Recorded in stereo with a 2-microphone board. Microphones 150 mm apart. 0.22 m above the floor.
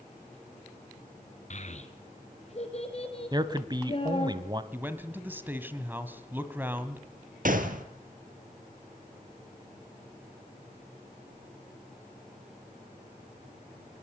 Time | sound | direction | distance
1.5 | a child speaking | 50° left (ahead or behind) | 3 m
3.3 | a man speaking | 30° right (ahead or behind) | 1.3 m
4.7 | a man speaking | 15° right (ahead or behind) | 1.8 m
7.5 | a gunshot | 65° right (ahead or behind) | 2 m